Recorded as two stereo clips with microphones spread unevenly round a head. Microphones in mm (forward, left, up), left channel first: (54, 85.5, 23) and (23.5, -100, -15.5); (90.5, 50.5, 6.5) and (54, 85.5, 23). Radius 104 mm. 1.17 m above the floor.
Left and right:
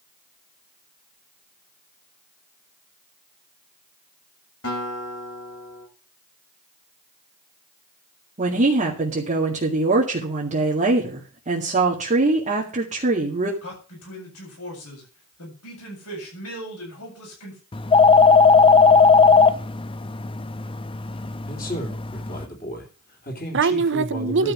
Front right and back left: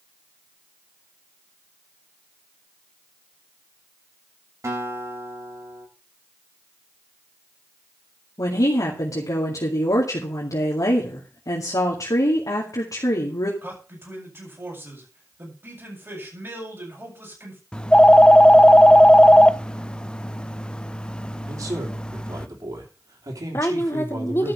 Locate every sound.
4.6 s a guitar: 110° left, 7 m
8.4 s a woman speaking: 45° right, 2 m
13.6 s a man speaking: 100° left, 7.5 m
17.7 s a phone ringing: 40° left, 0.6 m
21.5 s a man speaking: 135° left, 3 m
23.5 s a woman speaking: 95° right, 1.0 m